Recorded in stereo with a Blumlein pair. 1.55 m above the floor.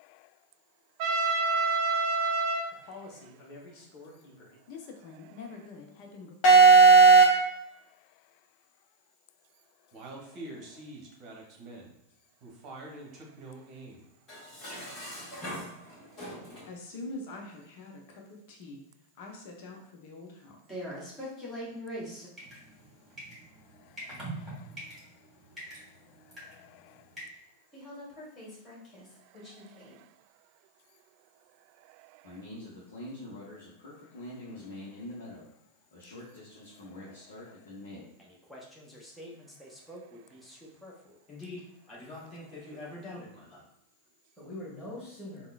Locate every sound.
1.0 s a trumpet: 45° right, 0.5 m
2.7 s a man speaking: 40° left, 0.9 m
4.7 s a woman speaking: 45° left, 0.6 m
6.4 s an alarm: 40° left, 0.8 m
9.9 s a man speaking: 35° right, 0.9 m
14.3 s dishes clattering: 25° left, 1.6 m
16.7 s a woman speaking: 50° left, 0.7 m
20.7 s a woman speaking: 10° left, 1.3 m
22.4 s dripping: 10° right, 1.8 m
27.7 s a woman speaking: 30° left, 1.8 m
32.2 s a man speaking: 65° left, 0.7 m
38.2 s a man speaking: 10° left, 0.8 m
41.3 s a man speaking: 20° left, 1.5 m
44.4 s a man speaking: 5° right, 1.6 m